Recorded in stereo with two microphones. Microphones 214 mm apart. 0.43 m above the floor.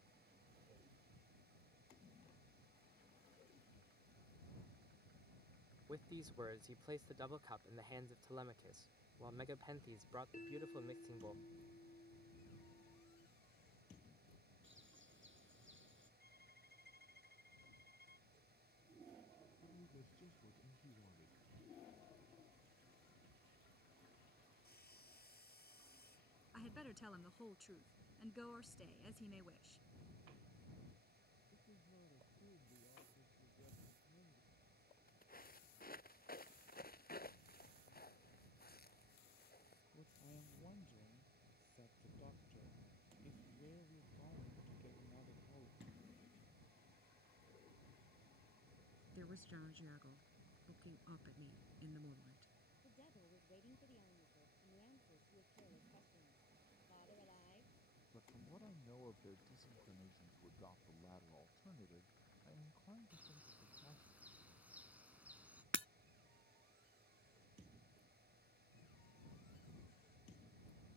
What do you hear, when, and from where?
5.9 s a man speaking: 20° right (ahead or behind)
10.3 s a bell: 40° left (ahead or behind)
14.6 s a bird: 60° right (ahead or behind)
16.2 s a violin: 50° left (ahead or behind)
19.6 s a man speaking: 40° left (ahead or behind)
24.6 s sawing: 45° left (ahead or behind)
26.5 s a woman speaking: centre (ahead or behind)
31.5 s a man speaking: 65° left (ahead or behind)
34.5 s footsteps: 40° left (ahead or behind); by 39.8 s 45° left (ahead or behind)
39.9 s a man speaking: 40° left (ahead or behind)
45.8 s an explosion: 70° right (ahead or behind)
49.1 s a woman speaking: 70° right (ahead or behind)
52.8 s a woman speaking: 35° left (ahead or behind)
58.1 s a man speaking: 15° left (ahead or behind)
63.1 s a bird: 5° right (ahead or behind)
65.7 s breaking glass: 60° right (ahead or behind)